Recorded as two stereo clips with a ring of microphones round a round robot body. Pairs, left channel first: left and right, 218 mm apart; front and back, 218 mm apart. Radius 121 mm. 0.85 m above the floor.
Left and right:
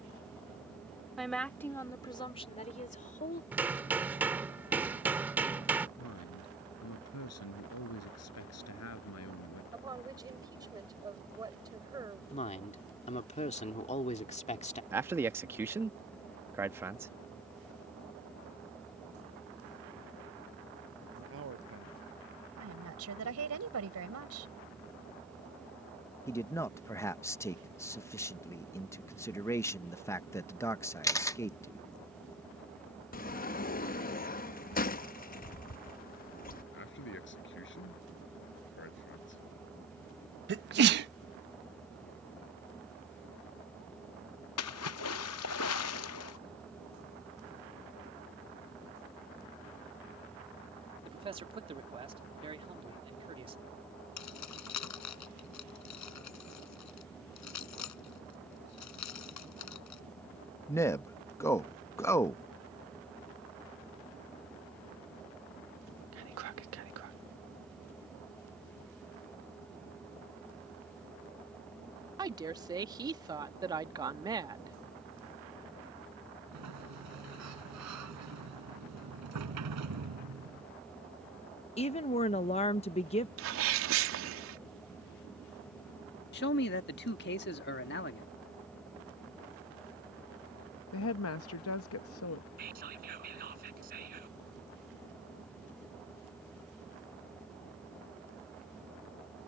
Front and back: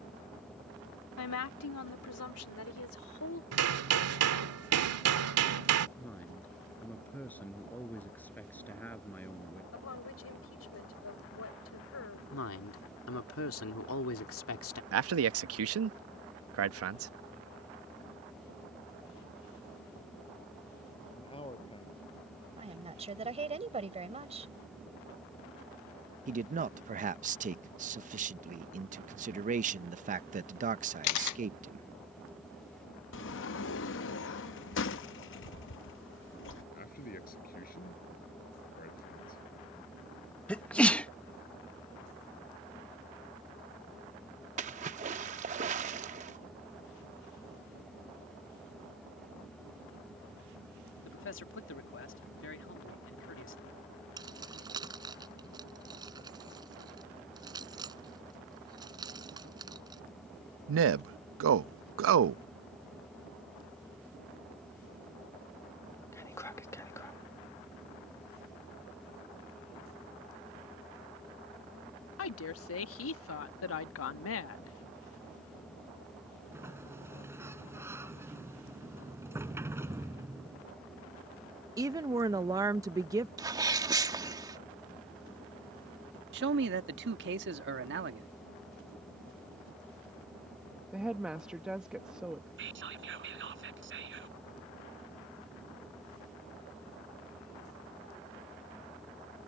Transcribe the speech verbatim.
I'm acting on the presumption that he is whole. I am a person who always expects to have my own way. Upon which impeachment of what to her... Mind, I'm a person who always expects to... After the execution? Cried Franz. I am not sure that I hate anybody very much. He did not, perhaps, take sufficiently into consideration the fact that the dark side escaped him. After the execution? The professor put the request very humbly and courteously. Neb, go, go! Candy Crockett, Candy Crockett. I dare say he thought that I'd gone mad. Even were an alarm to be given. Show me that the two cases are analogous. The headmaster does get so...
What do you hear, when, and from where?
1.2 s a woman speaking: straight ahead; by 3.4 s 40° left
3.5 s hammering: 175° right
6.0 s a woman speaking: 85° left
9.7 s a woman speaking: 15° right
12.3 s a woman speaking: 30° left
14.9 s a man speaking: 170° right
21.1 s a man speaking: 65° right
22.6 s a woman speaking: 120° right
26.3 s a man speaking: 160° left
31.0 s a camera shutter: 15° left
33.1 s a sliding door: 40° left
36.7 s a man speaking: 55° left
40.5 s a sneeze: 85° right
44.6 s a splash: 120° left
51.0 s a man speaking: 25° right
54.2 s keys jangling: 105° left
60.7 s a man speaking: 170° left
66.1 s whispering: 80° right
72.2 s a woman speaking: 15° right
76.5 s a sliding door: 100° right
81.8 s a woman speaking: 120° left
83.4 s a sneeze: 110° right
86.3 s a man speaking: 135° left
90.9 s a woman speaking: 95° left
92.6 s whispering: 145° right